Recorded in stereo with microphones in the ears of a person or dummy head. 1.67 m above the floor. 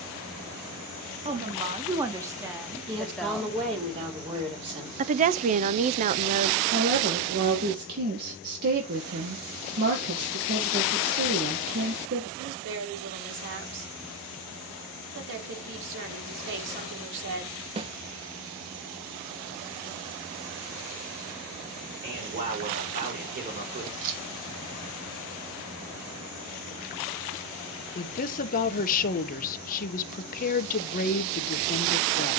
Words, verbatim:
Oh, Mama, you understand. He has gone away without a word of sense. A pedestrian on these mountain roads. However, while these kings stayed with him, Marcus, the president of Syria, came thither. These very little mishaps. But there could be discern in his face something which said... And while we're about it, give him a boost. With this about her shoulders, she was prepared to brave the December frost.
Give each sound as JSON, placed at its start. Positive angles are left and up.
{"t": 1.2, "sound": "a woman speaking", "side_deg": -30, "distance_m": 2.0}
{"t": 2.9, "sound": "a woman speaking", "side_deg": -30, "distance_m": 4.0}
{"t": 5.0, "sound": "a woman speaking", "side_deg": -40, "distance_m": 0.7}
{"t": 6.7, "sound": "a woman speaking", "side_deg": -55, "distance_m": 2.0}
{"t": 12.4, "sound": "a woman speaking", "side_deg": -65, "distance_m": 3.5}
{"t": 17.8, "sound": "a snare drum", "side_deg": -35, "distance_m": 1.2}
{"t": 22.0, "sound": "a man speaking", "side_deg": -45, "distance_m": 5.5}
{"t": 23.9, "sound": "keys jangling", "side_deg": -75, "distance_m": 2.5}
{"t": 27.9, "sound": "a woman speaking", "side_deg": 40, "distance_m": 1.6}